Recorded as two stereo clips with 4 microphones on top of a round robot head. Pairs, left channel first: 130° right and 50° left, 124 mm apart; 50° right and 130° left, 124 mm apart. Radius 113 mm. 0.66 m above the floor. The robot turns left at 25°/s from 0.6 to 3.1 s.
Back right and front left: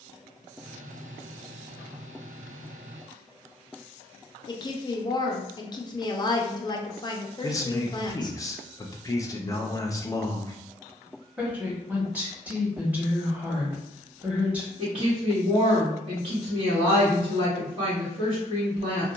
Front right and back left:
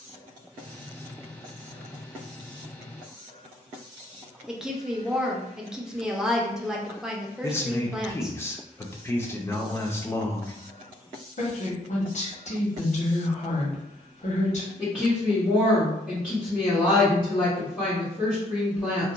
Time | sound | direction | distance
4.5 | a woman speaking | 150° right | 0.6 m
7.4 | a man speaking | 100° right | 0.6 m
11.4 | a woman speaking | 30° right | 1.4 m
14.8 | a woman speaking | 30° left | 1.5 m